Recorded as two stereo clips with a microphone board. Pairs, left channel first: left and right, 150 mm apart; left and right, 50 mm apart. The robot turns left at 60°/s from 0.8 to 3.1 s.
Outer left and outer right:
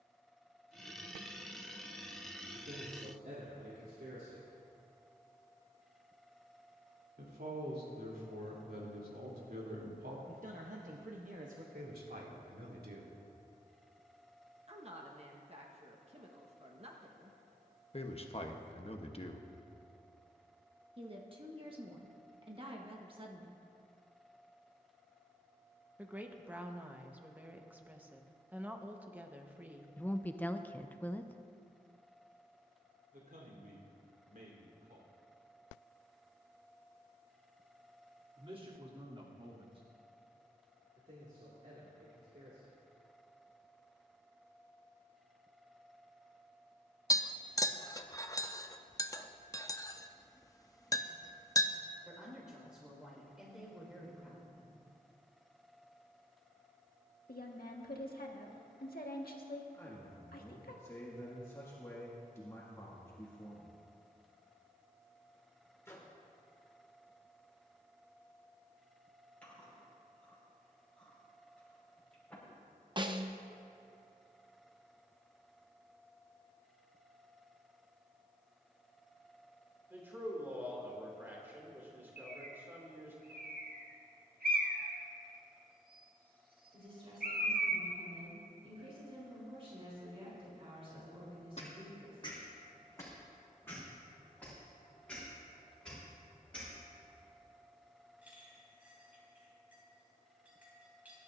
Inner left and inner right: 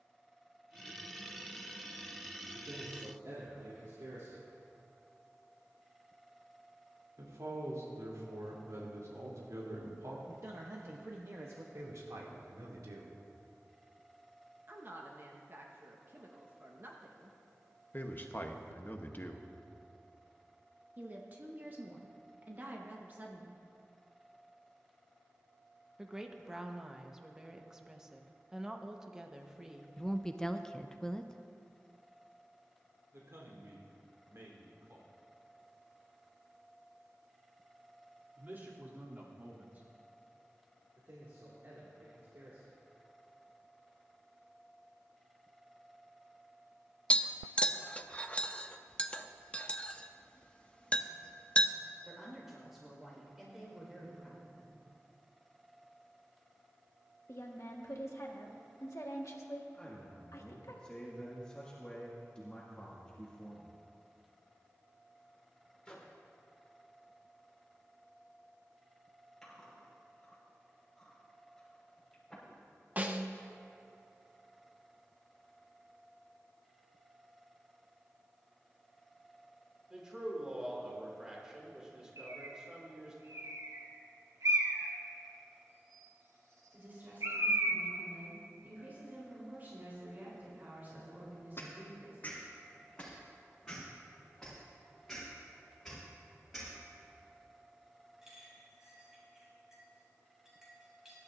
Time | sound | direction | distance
2.5 | a man speaking | 80° right | 3 m
7.2 | a man speaking | 80° right | 3 m
10.3 | a man speaking | 60° right (ahead or behind) | 1.0 m
11.7 | a man speaking | 75° right (ahead or behind) | 2.5 m
14.7 | a woman speaking | 40° right (ahead or behind) | 1.3 m
17.9 | a man speaking | 40° left (ahead or behind) | 1.0 m
21.0 | a woman speaking | 35° right (ahead or behind) | 1.3 m
26.0 | a woman speaking | 10° right (ahead or behind) | 1.1 m
30.0 | a woman speaking | 10° left (ahead or behind) | 0.6 m
33.1 | a man speaking | 60° right (ahead or behind) | 3.5 m
38.4 | a man speaking | 35° right (ahead or behind) | 3 m
41.0 | a man speaking | 50° right (ahead or behind) | 2.5 m
47.1 | tapping | 20° left (ahead or behind) | 0.6 m
52.0 | a woman speaking | 5° right (ahead or behind) | 4.5 m
57.3 | a woman speaking | 70° left (ahead or behind) | 1.7 m
59.7 | a man speaking | 15° left (ahead or behind) | 1.9 m
65.8 | a microwave | 20° left (ahead or behind) | 2 m
69.4 | chewing | 10° left (ahead or behind) | 5 m
73.0 | a snare drum | 30° right (ahead or behind) | 0.7 m
79.9 | a man speaking | 15° right (ahead or behind) | 2.5 m
82.2 | a bird | 70° right (ahead or behind) | 1.4 m
86.7 | a woman speaking | 35° right (ahead or behind) | 4 m
91.6 | footsteps | 45° left (ahead or behind) | 2 m
98.2 | a clink | 10° right (ahead or behind) | 4 m